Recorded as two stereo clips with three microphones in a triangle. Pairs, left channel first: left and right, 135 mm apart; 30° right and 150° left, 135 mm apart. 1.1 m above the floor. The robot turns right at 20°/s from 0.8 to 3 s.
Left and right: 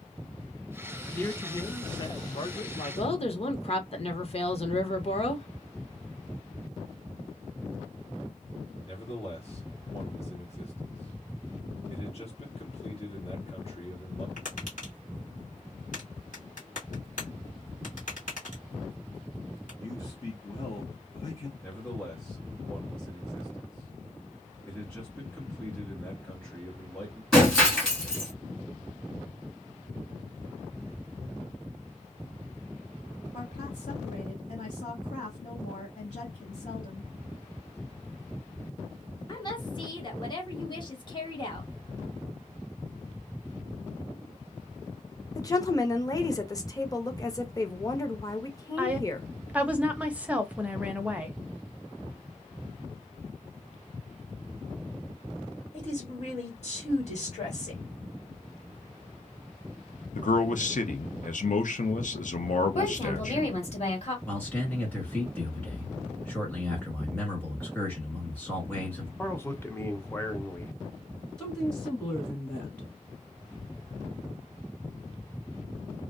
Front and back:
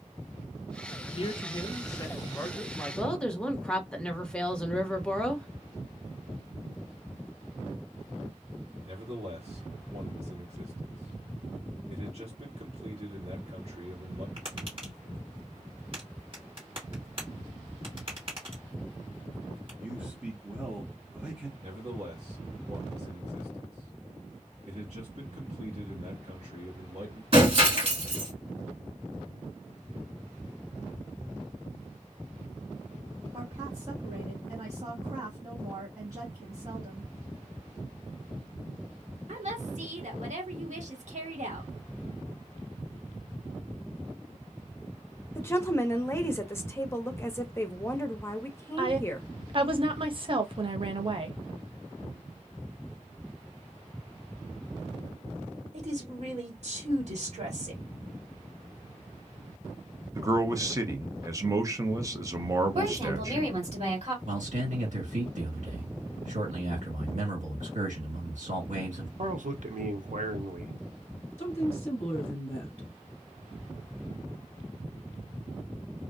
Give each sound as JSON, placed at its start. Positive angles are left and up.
{"t": 1.1, "sound": "a man speaking", "azimuth_deg": 15, "distance_m": 0.6}
{"t": 3.0, "sound": "a woman speaking", "azimuth_deg": 50, "distance_m": 0.7}
{"t": 8.8, "sound": "a man speaking", "azimuth_deg": 120, "distance_m": 1.4}
{"t": 14.4, "sound": "tapping", "azimuth_deg": 105, "distance_m": 1.5}
{"t": 19.8, "sound": "a man speaking", "azimuth_deg": 85, "distance_m": 0.8}
{"t": 21.6, "sound": "a man speaking", "azimuth_deg": 165, "distance_m": 1.3}
{"t": 27.3, "sound": "breaking glass", "azimuth_deg": 175, "distance_m": 1.5}
{"t": 33.3, "sound": "a woman speaking", "azimuth_deg": 100, "distance_m": 1.4}
{"t": 39.3, "sound": "a woman speaking", "azimuth_deg": 140, "distance_m": 1.1}
{"t": 45.4, "sound": "a woman speaking", "azimuth_deg": 35, "distance_m": 0.6}
{"t": 48.8, "sound": "a woman speaking", "azimuth_deg": -165, "distance_m": 0.7}
{"t": 55.7, "sound": "a woman speaking", "azimuth_deg": 120, "distance_m": 1.7}
{"t": 60.1, "sound": "a man speaking", "azimuth_deg": 85, "distance_m": 0.6}
{"t": 62.8, "sound": "a woman speaking", "azimuth_deg": 120, "distance_m": 1.8}
{"t": 64.2, "sound": "a man speaking", "azimuth_deg": 170, "distance_m": 1.6}
{"t": 69.2, "sound": "a man speaking", "azimuth_deg": 160, "distance_m": 0.6}
{"t": 71.4, "sound": "a woman speaking", "azimuth_deg": 20, "distance_m": 0.9}